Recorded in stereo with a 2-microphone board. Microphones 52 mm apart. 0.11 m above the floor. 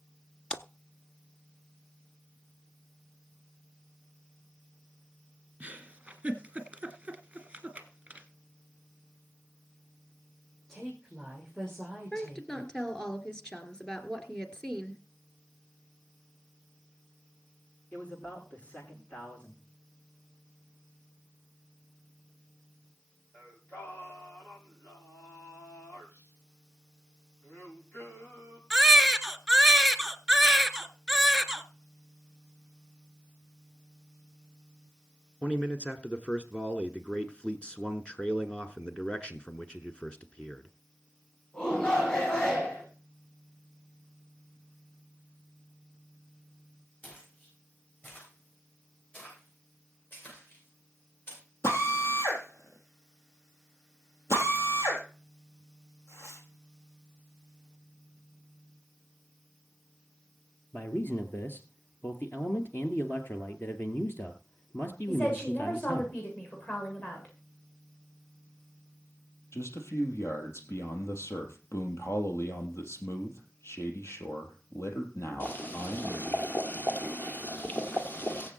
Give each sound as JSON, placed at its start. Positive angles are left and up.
{"t": 0.5, "sound": "a splash", "side_deg": 15, "distance_m": 0.6}
{"t": 5.6, "sound": "a giggle", "side_deg": -25, "distance_m": 1.5}
{"t": 10.7, "sound": "a woman speaking", "side_deg": 5, "distance_m": 5.0}
{"t": 12.1, "sound": "a woman speaking", "side_deg": 15, "distance_m": 2.0}
{"t": 17.9, "sound": "a man speaking", "side_deg": 30, "distance_m": 8.5}
{"t": 23.3, "sound": "singing", "side_deg": 40, "distance_m": 7.5}
{"t": 28.7, "sound": "a baby crying", "side_deg": -10, "distance_m": 1.1}
{"t": 35.4, "sound": "a man speaking", "side_deg": 20, "distance_m": 1.3}
{"t": 41.5, "sound": "a shout", "side_deg": 25, "distance_m": 6.5}
{"t": 47.0, "sound": "footsteps", "side_deg": 30, "distance_m": 10.0}
{"t": 51.6, "sound": "a drill", "side_deg": 70, "distance_m": 3.5}
{"t": 56.1, "sound": "tearing paper", "side_deg": 75, "distance_m": 3.5}
{"t": 60.7, "sound": "a man speaking", "side_deg": 45, "distance_m": 1.7}
{"t": 65.1, "sound": "a woman speaking", "side_deg": 40, "distance_m": 8.0}
{"t": 69.5, "sound": "a man speaking", "side_deg": 65, "distance_m": 3.0}
{"t": 75.4, "sound": "boiling", "side_deg": 45, "distance_m": 2.0}